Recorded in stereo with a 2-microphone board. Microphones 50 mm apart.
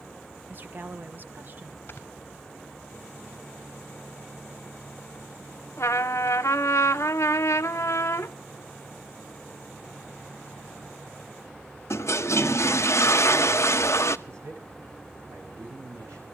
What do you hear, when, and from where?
0.5 s a woman speaking: 45° right (ahead or behind), 1.2 m
1.9 s snoring: 45° left (ahead or behind), 3 m
5.8 s a trumpet: 70° left (ahead or behind), 0.9 m
11.9 s a toilet flushing: 70° left (ahead or behind), 0.7 m
14.3 s a man speaking: 85° right, 7.5 m